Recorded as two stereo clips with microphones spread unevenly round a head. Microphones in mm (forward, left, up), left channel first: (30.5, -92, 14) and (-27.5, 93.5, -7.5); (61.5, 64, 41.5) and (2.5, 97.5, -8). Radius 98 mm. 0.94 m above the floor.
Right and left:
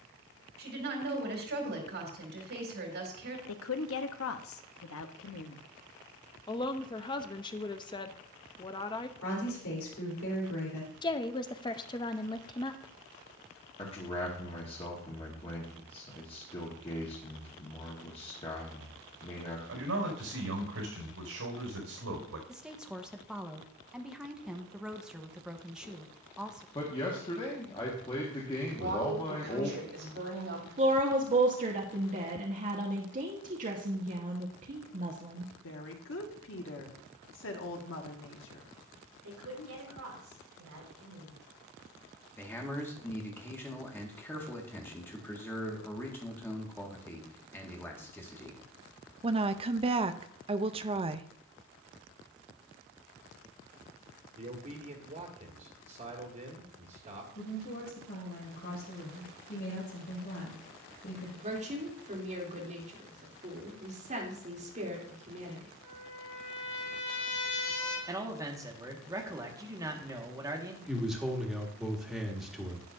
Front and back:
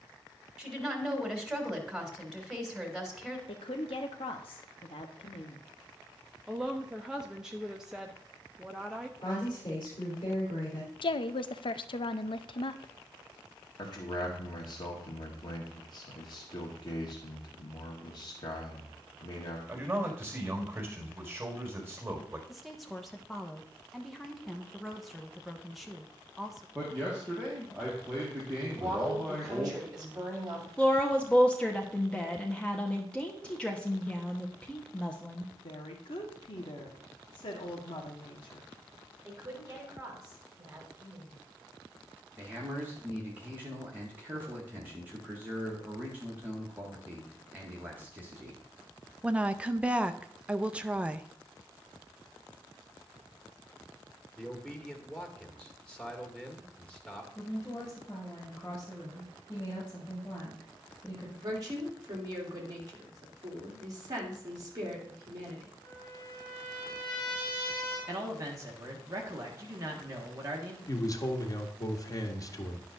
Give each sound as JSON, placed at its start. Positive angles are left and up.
{"t": 0.6, "sound": "a woman speaking", "azimuth_deg": 80, "distance_m": 2.5}
{"t": 3.5, "sound": "a woman speaking", "azimuth_deg": -50, "distance_m": 1.0}
{"t": 6.5, "sound": "a woman speaking", "azimuth_deg": -140, "distance_m": 0.7}
{"t": 9.2, "sound": "a woman speaking", "azimuth_deg": -95, "distance_m": 4.0}
{"t": 11.0, "sound": "a woman speaking", "azimuth_deg": -5, "distance_m": 0.7}
{"t": 13.8, "sound": "a man speaking", "azimuth_deg": -10, "distance_m": 1.6}
{"t": 19.7, "sound": "a man speaking", "azimuth_deg": 105, "distance_m": 5.0}
{"t": 22.5, "sound": "a woman speaking", "azimuth_deg": -175, "distance_m": 1.0}
{"t": 26.8, "sound": "a man speaking", "azimuth_deg": -140, "distance_m": 1.6}
{"t": 28.7, "sound": "a woman speaking", "azimuth_deg": 145, "distance_m": 6.5}
{"t": 30.8, "sound": "a woman speaking", "azimuth_deg": 60, "distance_m": 1.3}
{"t": 35.6, "sound": "a woman speaking", "azimuth_deg": -45, "distance_m": 1.8}
{"t": 39.2, "sound": "a woman speaking", "azimuth_deg": 115, "distance_m": 5.5}
{"t": 42.4, "sound": "a man speaking", "azimuth_deg": -155, "distance_m": 1.9}
{"t": 49.2, "sound": "a woman speaking", "azimuth_deg": 155, "distance_m": 0.6}
{"t": 54.4, "sound": "a man speaking", "azimuth_deg": 55, "distance_m": 1.9}
{"t": 57.4, "sound": "a woman speaking", "azimuth_deg": -115, "distance_m": 6.0}
{"t": 61.4, "sound": "a woman speaking", "azimuth_deg": 160, "distance_m": 3.0}
{"t": 65.8, "sound": "a trumpet", "azimuth_deg": -70, "distance_m": 4.0}
{"t": 68.1, "sound": "a man speaking", "azimuth_deg": 180, "distance_m": 1.7}
{"t": 70.9, "sound": "a man speaking", "azimuth_deg": 20, "distance_m": 1.7}